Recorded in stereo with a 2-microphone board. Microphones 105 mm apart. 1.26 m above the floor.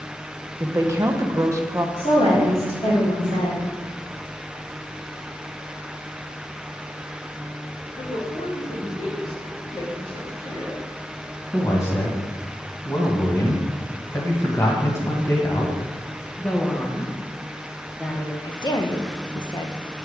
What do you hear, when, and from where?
0.6 s a woman speaking: 30° right (ahead or behind), 0.8 m
1.9 s a woman speaking: 80° left, 3 m
8.0 s a woman speaking: 85° left, 3 m
11.5 s a man speaking: 25° left (ahead or behind), 1.5 m
16.4 s a woman speaking: 15° left (ahead or behind), 1.1 m
18.4 s a woman speaking: 45° left (ahead or behind), 0.8 m